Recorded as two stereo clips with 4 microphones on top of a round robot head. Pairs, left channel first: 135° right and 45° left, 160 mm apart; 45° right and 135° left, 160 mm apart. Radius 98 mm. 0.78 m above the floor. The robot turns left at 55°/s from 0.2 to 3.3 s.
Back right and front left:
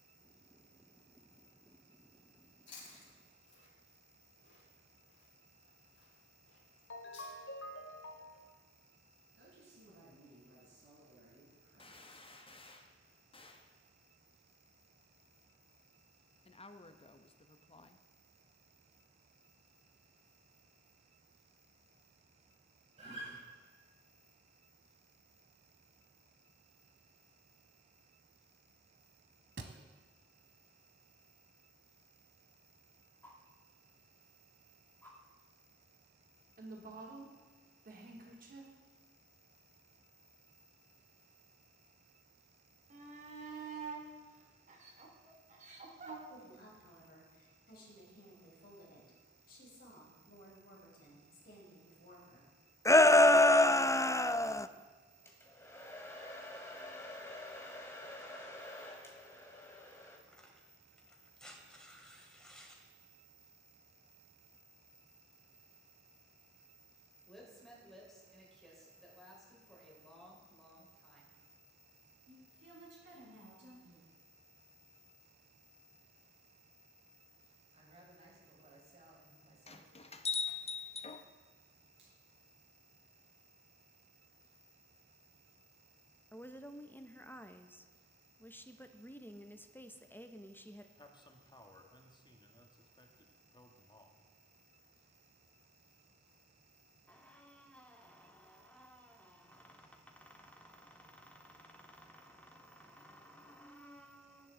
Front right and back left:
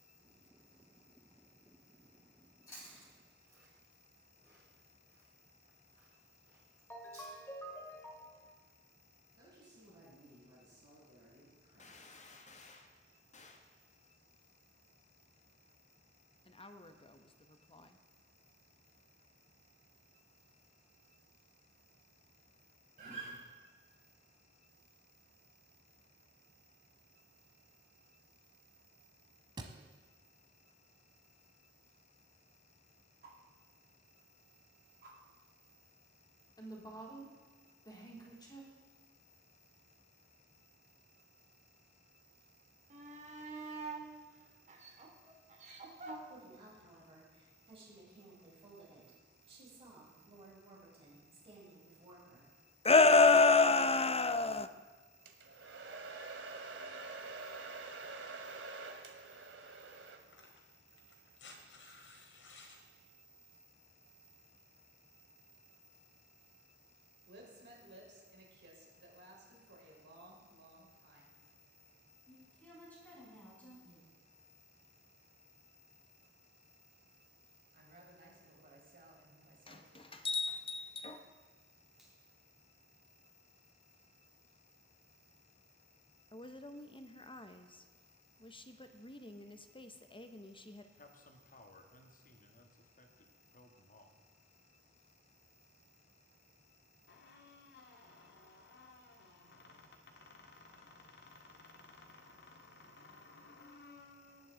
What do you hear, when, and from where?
2.7 s chewing: 115° right, 5.5 m; by 7.3 s 150° right, 5.5 m
6.9 s a ringtone: 125° right, 1.4 m
9.3 s a man speaking: 70° left, 7.5 m
11.8 s a gunshot: 80° right, 1.2 m
16.4 s a woman speaking: 90° right, 0.9 m
23.0 s a guitar: 100° left, 5.5 m
29.6 s a thud: 75° left, 1.1 m
33.2 s a whoosh: 150° left, 2.5 m
36.6 s a woman speaking: 20° left, 3 m
42.9 s a shout: 90° left, 3 m
46.3 s a woman speaking: 170° right, 4.5 m
52.9 s a shout: 70° right, 0.7 m
55.2 s a hair dryer: 150° left, 1.2 m
60.3 s tearing paper: 50° right, 2.0 m
67.3 s a woman speaking: 140° left, 4.5 m
72.3 s a woman speaking: 35° left, 6 m
77.7 s a woman speaking: 100° left, 5 m
79.7 s a bell: 95° right, 0.9 m
82.0 s a finger snap: 45° left, 4.5 m
86.3 s a woman speaking: 65° right, 0.9 m
91.0 s a man speaking: 75° right, 1.6 m
97.1 s a squeak: 50° right, 1.3 m